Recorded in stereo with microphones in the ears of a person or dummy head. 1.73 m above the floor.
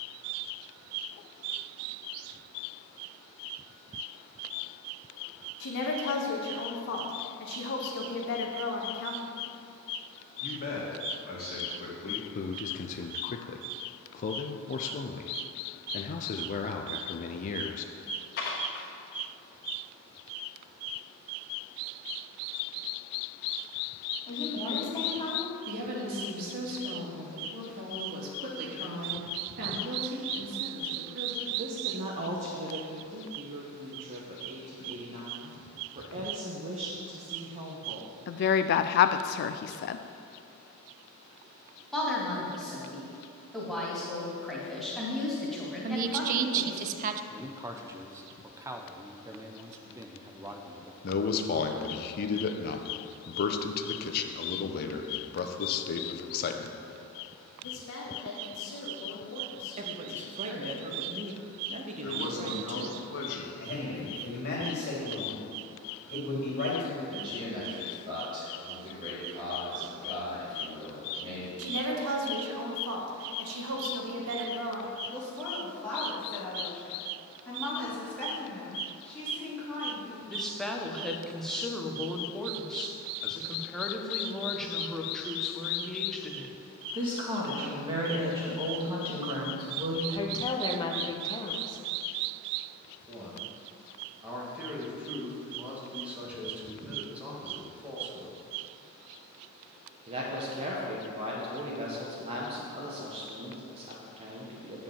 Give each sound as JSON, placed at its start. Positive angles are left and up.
{"t": 5.6, "sound": "a woman speaking", "side_deg": 60, "distance_m": 1.7}
{"t": 10.4, "sound": "a man speaking", "side_deg": 45, "distance_m": 2.5}
{"t": 12.3, "sound": "a man speaking", "side_deg": 45, "distance_m": 0.6}
{"t": 18.4, "sound": "dishes clattering", "side_deg": 45, "distance_m": 1.3}
{"t": 24.3, "sound": "a woman speaking", "side_deg": 30, "distance_m": 3.5}
{"t": 25.7, "sound": "a woman speaking", "side_deg": -50, "distance_m": 3.0}
{"t": 31.6, "sound": "a woman speaking", "side_deg": -40, "distance_m": 1.1}
{"t": 38.3, "sound": "a woman speaking", "side_deg": 55, "distance_m": 0.6}
{"t": 41.9, "sound": "a woman speaking", "side_deg": 0, "distance_m": 2.5}
{"t": 45.8, "sound": "a woman speaking", "side_deg": -40, "distance_m": 0.6}
{"t": 47.3, "sound": "a man speaking", "side_deg": -15, "distance_m": 0.7}
{"t": 51.0, "sound": "a man speaking", "side_deg": 55, "distance_m": 1.1}
{"t": 57.6, "sound": "a woman speaking", "side_deg": 80, "distance_m": 2.0}
{"t": 59.8, "sound": "a man speaking", "side_deg": -40, "distance_m": 1.2}
{"t": 62.0, "sound": "a man speaking", "side_deg": 70, "distance_m": 1.9}
{"t": 63.6, "sound": "a man speaking", "side_deg": 55, "distance_m": 3.5}
{"t": 67.1, "sound": "a man speaking", "side_deg": -25, "distance_m": 4.0}
{"t": 71.6, "sound": "a woman speaking", "side_deg": -80, "distance_m": 1.8}
{"t": 75.1, "sound": "a woman speaking", "side_deg": 10, "distance_m": 3.5}
{"t": 80.3, "sound": "a woman speaking", "side_deg": 0, "distance_m": 1.3}
{"t": 86.9, "sound": "a woman speaking", "side_deg": -25, "distance_m": 2.5}
{"t": 90.1, "sound": "a woman speaking", "side_deg": 30, "distance_m": 1.3}
{"t": 93.1, "sound": "a man speaking", "side_deg": -5, "distance_m": 2.5}
{"t": 100.1, "sound": "a man speaking", "side_deg": -30, "distance_m": 1.3}